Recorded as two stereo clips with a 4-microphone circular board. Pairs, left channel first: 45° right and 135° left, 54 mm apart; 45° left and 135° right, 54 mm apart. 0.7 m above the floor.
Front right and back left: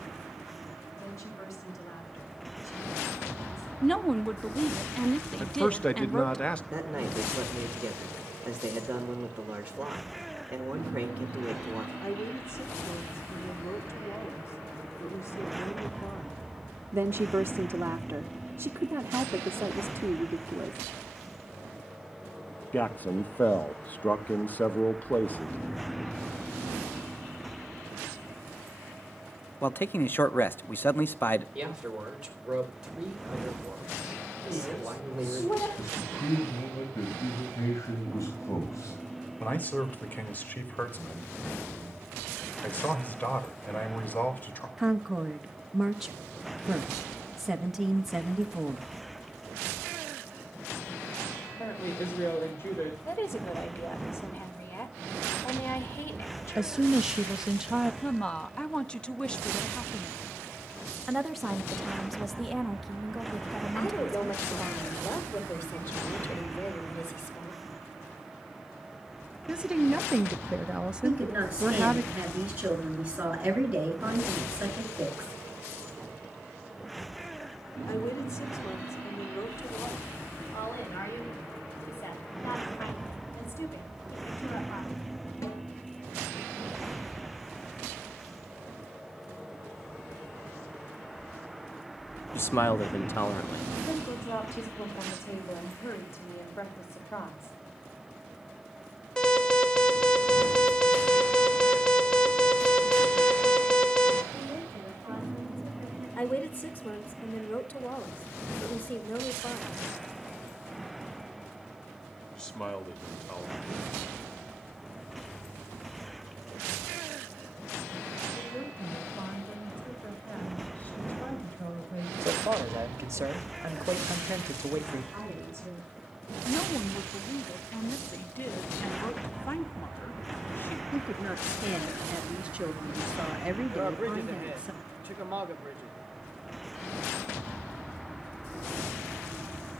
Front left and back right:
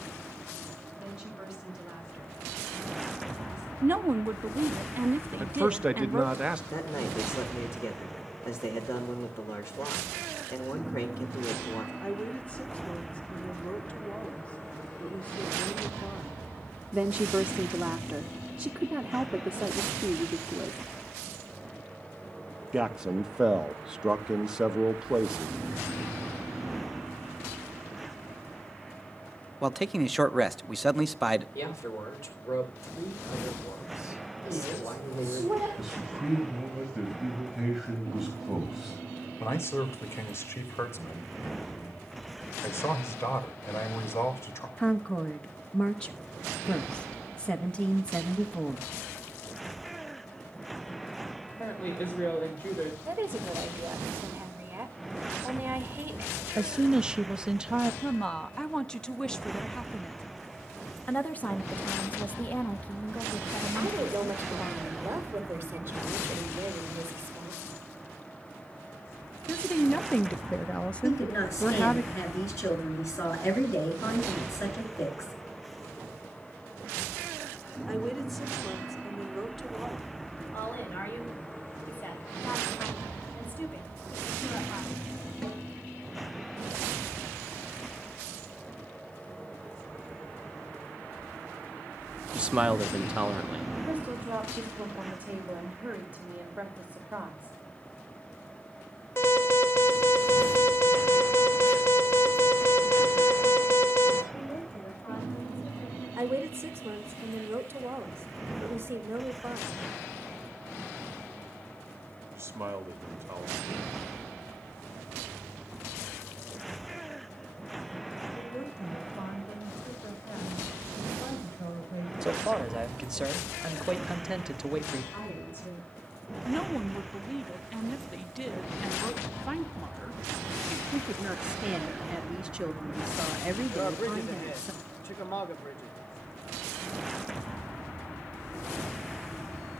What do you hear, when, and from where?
1.0 s a woman speaking: 60° right, 6.5 m
3.8 s a woman speaking: 125° right, 0.7 m
5.4 s a man speaking: 85° right, 0.7 m
6.7 s a man speaking: 75° left, 1.9 m
12.0 s a woman speaking: 15° right, 1.4 m
16.9 s a woman speaking: 155° left, 0.8 m
22.7 s a man speaking: 65° right, 0.9 m
29.6 s a man speaking: 45° right, 0.6 m
31.6 s a man speaking: 65° left, 3.5 m
34.5 s a woman speaking: 75° right, 5.5 m
35.8 s a man speaking: 50° right, 3.5 m
39.4 s a man speaking: 10° left, 2.5 m
44.8 s a woman speaking: 65° left, 1.1 m
51.6 s a woman speaking: 10° right, 3 m
53.0 s a woman speaking: 80° right, 2.5 m
56.5 s a woman speaking: 170° right, 0.6 m
58.0 s a woman speaking: 5° right, 0.7 m
61.1 s a woman speaking: 45° left, 0.9 m
63.8 s a woman speaking: 85° right, 3 m
69.5 s a woman speaking: 85° left, 0.6 m
71.0 s a woman speaking: 70° left, 7.5 m
77.9 s a woman speaking: 45° right, 2 m
80.5 s a woman speaking: 10° right, 3.5 m
85.4 s a snare drum: 35° right, 5 m
92.3 s a man speaking: 65° right, 0.7 m
93.8 s a woman speaking: 75° right, 2.5 m
99.2 s an alarm: 30° left, 1.8 m
104.3 s a woman speaking: 85° left, 8 m
106.2 s a woman speaking: 95° right, 2 m
112.3 s a man speaking: 110° right, 1.7 m
118.3 s a woman speaking: 15° left, 5 m
122.2 s a man speaking: 150° left, 1.0 m
125.1 s a woman speaking: 95° left, 8 m
126.5 s a woman speaking: 40° right, 0.9 m
130.9 s a woman speaking: 170° left, 0.9 m
133.7 s a man speaking: 80° left, 1.7 m